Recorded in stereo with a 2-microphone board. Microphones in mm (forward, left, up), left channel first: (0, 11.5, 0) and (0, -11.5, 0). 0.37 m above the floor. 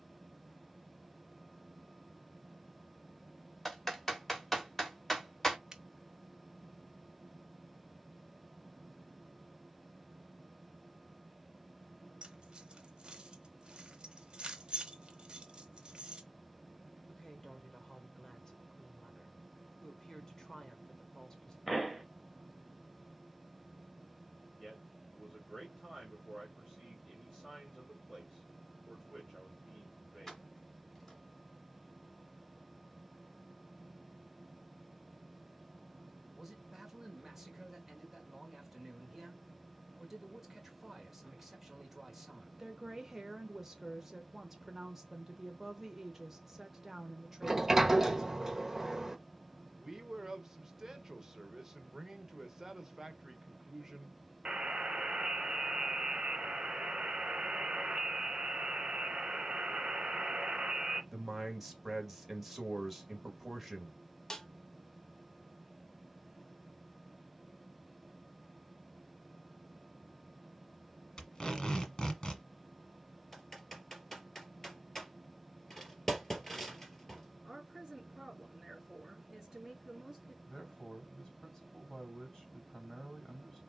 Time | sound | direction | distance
3.6 | typing on a keyboard | 5° left (ahead or behind) | 1.6 m
5.7 | a finger snap | 30° right (ahead or behind) | 0.9 m
12.2 | keys jangling | 40° right (ahead or behind) | 1.1 m
17.1 | a woman speaking | 20° left (ahead or behind) | 1.4 m
21.7 | a pop | 5° right (ahead or behind) | 2.0 m
24.6 | a man speaking | 5° left (ahead or behind) | 1.9 m
30.3 | keys jangling | 15° left (ahead or behind) | 2 m
36.4 | a man speaking | 15° right (ahead or behind) | 1.5 m
42.6 | a woman speaking | 15° right (ahead or behind) | 0.8 m
47.4 | a sliding door | 15° right (ahead or behind) | 1.2 m
49.8 | a man speaking | 20° right (ahead or behind) | 0.8 m
54.5 | a buzzer | 50° right (ahead or behind) | 1.5 m
61.1 | a man speaking | 10° right (ahead or behind) | 1.5 m
64.3 | a snare drum | 20° left (ahead or behind) | 0.8 m
71.2 | tape being pulled | 30° left (ahead or behind) | 1.5 m
73.3 | typing on a keyboard | 15° left (ahead or behind) | 3.5 m
77.5 | a woman speaking | 20° right (ahead or behind) | 3.5 m
80.5 | a man speaking | 10° left (ahead or behind) | 2.5 m